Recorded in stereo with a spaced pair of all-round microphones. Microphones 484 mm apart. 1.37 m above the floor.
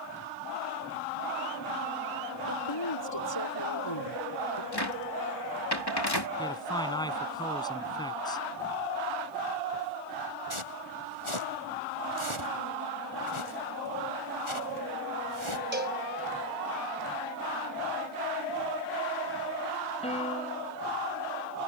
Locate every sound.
2.5 s a woman speaking: 60° left (ahead or behind)
4.7 s a cupboard door: 50° left (ahead or behind)
6.4 s a man speaking: 10° left (ahead or behind)
10.5 s footsteps: 80° left; by 15.6 s 75° left (ahead or behind)
15.7 s a cowbell: 20° right (ahead or behind)
20.0 s a piano: 15° left (ahead or behind)